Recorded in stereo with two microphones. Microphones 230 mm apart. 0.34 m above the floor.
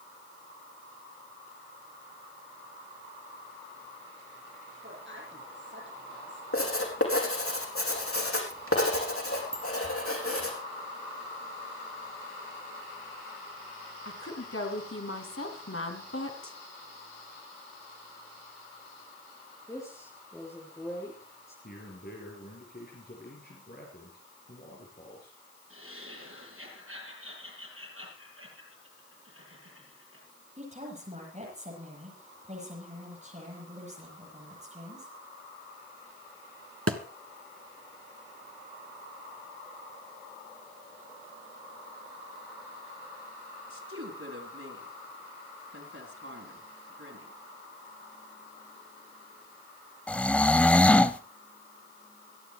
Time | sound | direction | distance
4.8 | a woman speaking | 55° right (ahead or behind) | 9.5 m
6.5 | writing | 75° left (ahead or behind) | 4 m
9.5 | a bicycle bell | 25° left (ahead or behind) | 3.5 m
14.1 | a woman speaking | 70° left (ahead or behind) | 3 m
19.7 | a woman speaking | 10° left (ahead or behind) | 5 m
21.6 | a man speaking | 45° left (ahead or behind) | 4.5 m
25.7 | laughter | 70° right (ahead or behind) | 8.5 m
30.6 | a woman speaking | 30° right (ahead or behind) | 9.5 m
36.9 | a thud | 75° right (ahead or behind) | 1.1 m
43.7 | a woman speaking | 70° right (ahead or behind) | 3.5 m
50.1 | snoring | 5° left (ahead or behind) | 0.8 m